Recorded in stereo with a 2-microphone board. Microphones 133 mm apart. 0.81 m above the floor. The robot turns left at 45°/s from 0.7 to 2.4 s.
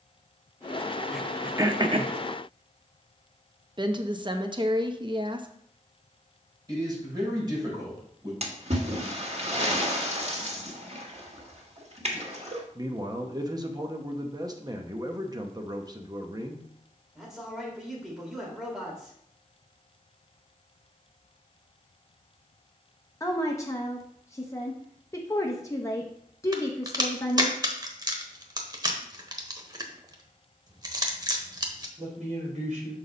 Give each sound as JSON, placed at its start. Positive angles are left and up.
{"t": 1.1, "sound": "throat clearing", "side_deg": 0, "distance_m": 0.5}
{"t": 3.8, "sound": "a woman speaking", "side_deg": -35, "distance_m": 0.6}
{"t": 6.7, "sound": "a man speaking", "side_deg": -30, "distance_m": 3.5}
{"t": 8.4, "sound": "a splash", "side_deg": -50, "distance_m": 1.4}
{"t": 12.8, "sound": "a man speaking", "side_deg": -30, "distance_m": 0.8}
{"t": 17.1, "sound": "a man speaking", "side_deg": 0, "distance_m": 2.5}
{"t": 23.2, "sound": "a woman speaking", "side_deg": 20, "distance_m": 0.7}
{"t": 26.5, "sound": "a crack", "side_deg": -30, "distance_m": 1.0}
{"t": 32.0, "sound": "a man speaking", "side_deg": -60, "distance_m": 3.0}